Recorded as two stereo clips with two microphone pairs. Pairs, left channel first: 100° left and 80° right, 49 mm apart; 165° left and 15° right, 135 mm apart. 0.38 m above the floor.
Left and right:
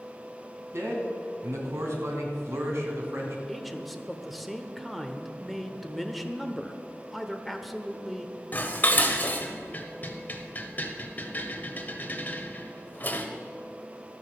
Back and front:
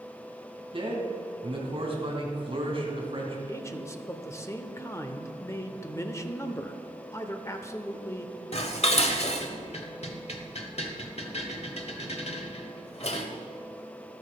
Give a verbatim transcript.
Yeah, and the corresponding flourish of the French. Agents of the same kind may diminish in number, either absolutely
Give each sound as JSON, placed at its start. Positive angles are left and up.
{"t": 0.7, "sound": "a man speaking", "azimuth_deg": -60, "distance_m": 2.5}
{"t": 3.5, "sound": "a man speaking", "azimuth_deg": -175, "distance_m": 0.9}
{"t": 8.5, "sound": "dishes clattering", "azimuth_deg": 145, "distance_m": 1.2}